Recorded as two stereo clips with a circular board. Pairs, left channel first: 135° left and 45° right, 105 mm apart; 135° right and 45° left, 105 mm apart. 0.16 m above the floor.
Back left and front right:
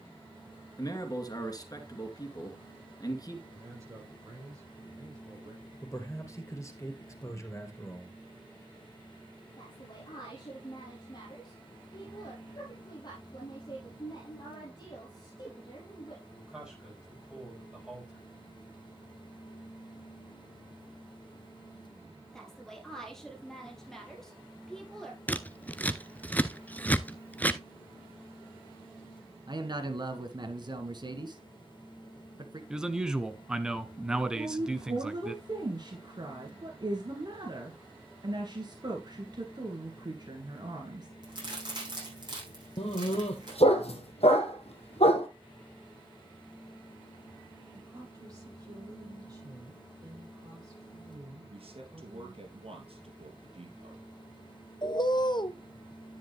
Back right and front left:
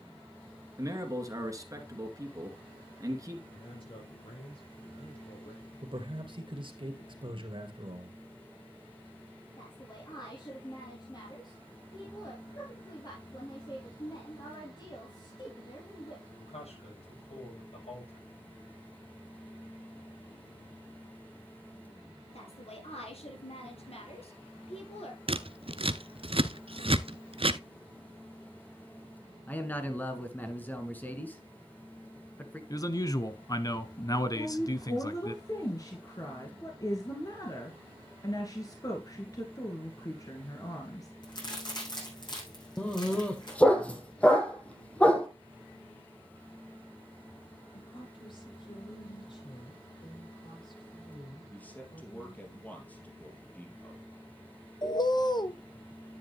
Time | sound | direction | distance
0.8 | a man speaking | 95° left | 2.5 m
3.5 | a man speaking | 105° right | 6.5 m
5.8 | a man speaking | 75° left | 3 m
9.6 | a woman speaking | straight behind | 4.5 m
16.3 | a man speaking | 125° right | 9.5 m
22.3 | a woman speaking | 140° right | 3.5 m
25.3 | scissors | 60° left | 0.7 m
29.5 | a man speaking | 65° right | 2 m
32.7 | a man speaking | 125° right | 1.2 m
34.4 | a woman speaking | 85° right | 2.5 m
41.2 | a crack | 90° right | 6.5 m
42.8 | a dog barking | 145° left | 1.9 m
47.7 | a woman speaking | 95° right | 6.5 m
51.5 | a man speaking | 60° right | 3.5 m
54.8 | a bird | straight behind | 1.0 m